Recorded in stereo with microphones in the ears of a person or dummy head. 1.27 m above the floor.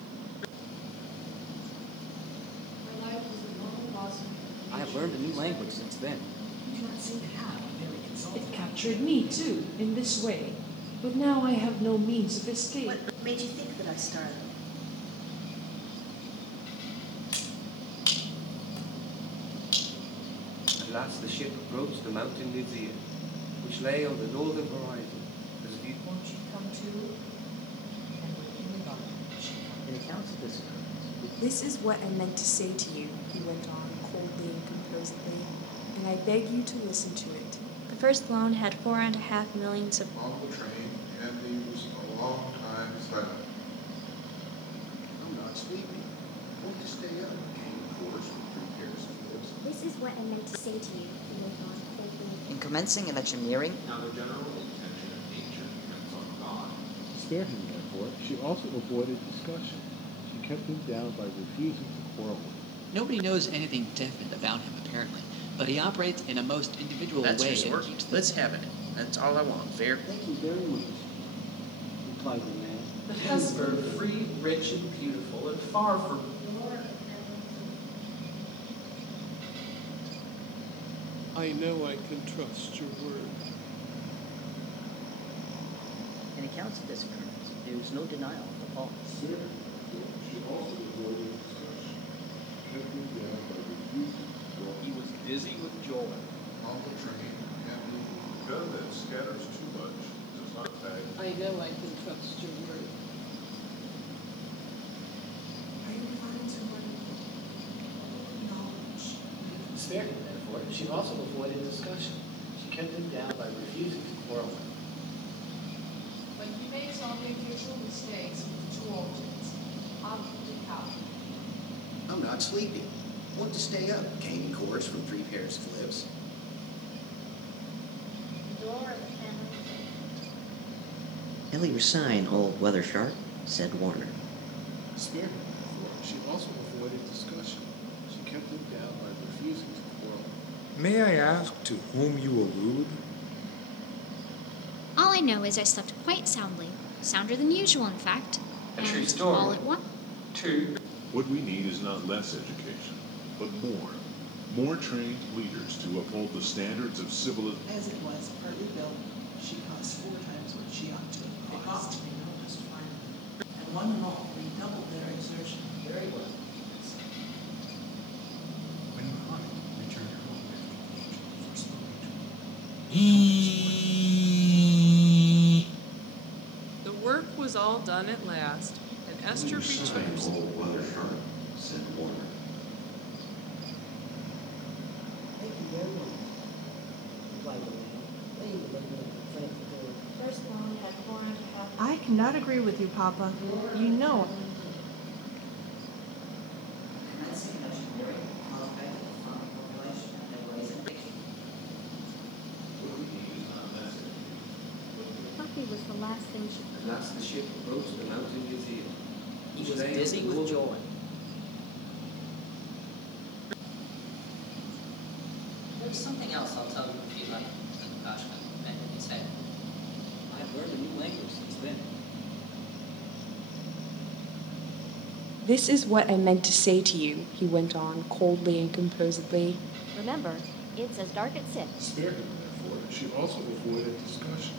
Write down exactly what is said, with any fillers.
I have learned a new language since then. You do not seem to have a very consulting. It captured me, too, in this way. But now I have no means of escape. What made you think that I started? At last the ship approached the mountain Nizia, which lay on the northern horizon. As if you... Won't you come too? And we're in the garden. In accounts of this occurrence. This is what I meant to say to you, he went on, coldly and composedly, and I beg you to listen to it. The first loan had four and a half millions of... On the train, Anthony was a long time silent. I'm not sleepy. I want to stay up. Of course, with three pairs of lips. This is what I meant to say to you, he went on, coldly. In commencing electioneering... Now the general intention of nature depends on God. To spare him, therefore, she also avoided discussion. She kept him down by refusing to quarrel with him. Nobody knows anything definite about him, apparently, but he operates in a most individual That's way. That's his work. Let's have it. That's all I want. Fair? Thank you very much, replied the man. The Hesper, free, rich, and beautiful, and far from... I know I can trust your word. In accounts of this occurrence, there is no denial of the fault. Sir, she also avoided discussion. He was dizzy with joy. On the train, a gun that scatters too much does not tag. I know I can trust your word. I referred to my knowledge. Spared him, therefore, she also avoided discussion. She kept him down by refusing to quarrel with him. But he made some unusual mistakes with two objects. I'm the cow. I'm not sleepy. Want to stay up. Candy cores from three pairs of lips. The door of the family. Ellie Resign, old weather shark, said Warner. Spare her, therefore, she also avoided discussion. She kept him down by refusing to quarrel. May I ask to whom you allude? All I know is I slept quite soundly. Sounder than usual, in fact. A true story. All at once. True. What we need is not less education, but more. More trained leaders to uphold the standards of civilization. As it was, partly built, she cost four times what she ought to have cost. It ought to be noticed finally. And one and all redoubled their exertion. Very well. When Muhammad returned home with the angel for spoken to. The work was all done at last. Esther returns. Old weather shark, said Warner. Thank you very much, replied the man, laying the window in front of the door. First one had four and a half. I cannot agree with you, Papa. You know. Puppy was the last thing she could. At last the ship approached the mountain Nizia. He was dizzy with joy. There's something else I'll tell you if you like, said Lukashka, bending his head. I have learned a new language since then. This is what I meant to say to you, he went on, coldly and composedly. Remember, it's as dark at six. Spare him, therefore. She also avoided discussion.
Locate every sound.
2.8 s a woman speaking: 25° left (ahead or behind), 9.5 m
4.7 s a man speaking: 20° right (ahead or behind), 1.0 m
6.6 s a man speaking: 15° right (ahead or behind), 6.5 m
8.3 s a woman speaking: centre (ahead or behind), 1.6 m
12.8 s a woman speaking: 70° right (ahead or behind), 3.5 m
17.3 s a finger snap: 15° left (ahead or behind), 2.5 m
20.8 s a man speaking: 15° right (ahead or behind), 2 m
26.0 s a woman speaking: 20° right (ahead or behind), 5.5 m
29.9 s a man speaking: 15° left (ahead or behind), 1.1 m
31.4 s a woman speaking: 55° left (ahead or behind), 1.1 m
37.9 s a woman speaking: 55° right (ahead or behind), 0.7 m
40.1 s a man speaking: 50° left (ahead or behind), 6.5 m
45.2 s a man speaking: 55° left (ahead or behind), 5 m
49.6 s a woman speaking: 60° left (ahead or behind), 0.8 m
52.5 s a man speaking: 20° left (ahead or behind), 0.8 m
53.9 s a man speaking: 10° right (ahead or behind), 4 m
57.1 s a man speaking: 15° left (ahead or behind), 0.5 m
62.9 s a man speaking: 30° right (ahead or behind), 1.2 m
67.2 s a man speaking: 70° right (ahead or behind), 1.1 m
70.1 s a man speaking: 25° left (ahead or behind), 3.5 m
73.1 s a woman speaking: 15° left (ahead or behind), 5.5 m
76.3 s a woman speaking: 55° left (ahead or behind), 9 m
81.3 s a woman speaking: 45° right (ahead or behind), 0.5 m
86.4 s a man speaking: 15° right (ahead or behind), 1.4 m
89.0 s a man speaking: 35° left (ahead or behind), 8.5 m
94.8 s a man speaking: 15° left (ahead or behind), 1.7 m
96.6 s a man speaking: 60° left (ahead or behind), 3.5 m
98.3 s a man speaking: 10° left (ahead or behind), 6 m
101.2 s a woman speaking: 10° left (ahead or behind), 2 m
105.8 s a woman speaking: 45° left (ahead or behind), 6 m
109.7 s a man speaking: 15° right (ahead or behind), 5 m
116.4 s a woman speaking: 15° left (ahead or behind), 6.5 m
122.1 s a man speaking: 75° left (ahead or behind), 2.5 m
128.5 s a woman speaking: 5° left (ahead or behind), 3.5 m
131.5 s a man speaking: 55° right (ahead or behind), 0.7 m
135.0 s a man speaking: 65° right (ahead or behind), 2.5 m
140.8 s a man speaking: 60° left (ahead or behind), 0.7 m
145.0 s a woman speaking: 50° left (ahead or behind), 0.6 m
148.8 s a woman speaking: 10° right (ahead or behind), 6 m
151.1 s a man speaking: 10° right (ahead or behind), 0.9 m
157.7 s a woman speaking: 45° right (ahead or behind), 3 m
161.5 s a woman speaking: 55° left (ahead or behind), 8.5 m
165.8 s a man speaking: 20° left (ahead or behind), 4.5 m
168.9 s a man speaking: 60° right (ahead or behind), 4 m
172.9 s a phone buzzing: 25° left (ahead or behind), 0.8 m
176.8 s a woman speaking: 50° right (ahead or behind), 0.8 m
179.3 s a man speaking: 40° left (ahead or behind), 8 m
185.4 s a man speaking: 25° right (ahead or behind), 5 m
190.1 s a woman speaking: 25° left (ahead or behind), 2.5 m
191.8 s a woman speaking: 75° right (ahead or behind), 0.7 m
193.2 s a woman speaking: 50° left (ahead or behind), 8.5 m
196.9 s a man speaking: 55° left (ahead or behind), 9 m
202.8 s a man speaking: 35° left (ahead or behind), 9.5 m
205.4 s a woman speaking: 20° left (ahead or behind), 0.6 m
206.7 s a man speaking: 55° left (ahead or behind), 7 m
209.6 s a man speaking: 55° left (ahead or behind), 1.1 m
215.7 s a man speaking: 70° left (ahead or behind), 6 m
220.3 s a man speaking: 45° left (ahead or behind), 5 m
225.4 s a woman speaking: 20° right (ahead or behind), 0.7 m
229.9 s a woman speaking: 10° right (ahead or behind), 0.6 m
231.8 s a man speaking: 60° right (ahead or behind), 2.5 m